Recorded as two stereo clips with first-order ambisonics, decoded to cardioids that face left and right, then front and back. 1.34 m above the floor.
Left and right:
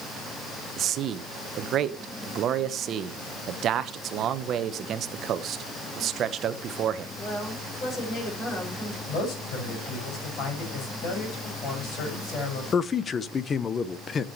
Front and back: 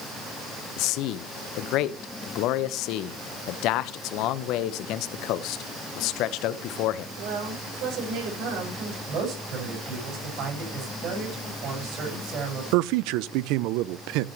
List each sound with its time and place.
0.8 s a man speaking: 35° right, 1.0 m
7.2 s a woman speaking: 155° left, 6.5 m
9.1 s a man speaking: 135° left, 7 m
12.7 s a man speaking: 160° left, 0.7 m